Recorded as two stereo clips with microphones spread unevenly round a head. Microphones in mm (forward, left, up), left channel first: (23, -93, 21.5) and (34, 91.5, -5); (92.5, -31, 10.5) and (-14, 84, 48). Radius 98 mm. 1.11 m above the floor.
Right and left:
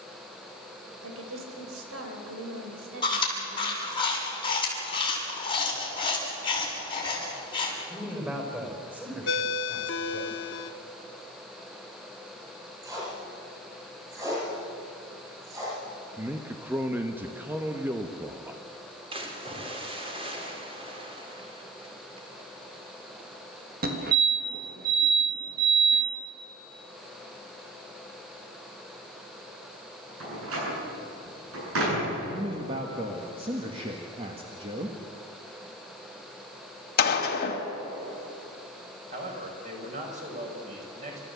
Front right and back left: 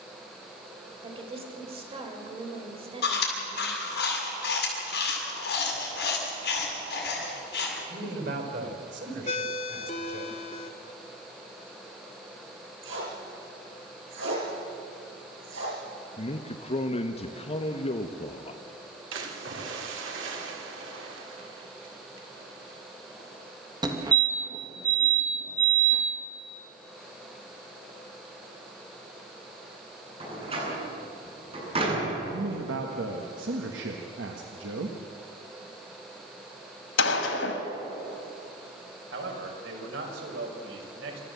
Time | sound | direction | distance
1.0 | a woman speaking | 80° left | 4 m
3.0 | chewing | 30° right | 7 m
7.9 | a man speaking | 170° left | 4 m
9.3 | a ringtone | 110° right | 1.2 m
12.8 | tape being pulled | 160° left | 8.5 m
16.2 | a man speaking | 5° left | 1.0 m
19.1 | a splash | 150° left | 3 m
23.8 | a fire alarm | 65° left | 3 m
30.2 | a door slam | 80° left | 10 m
32.3 | a man speaking | 145° left | 1.6 m
37.0 | a gunshot | 65° right | 2 m
39.1 | a man speaking | 145° left | 5 m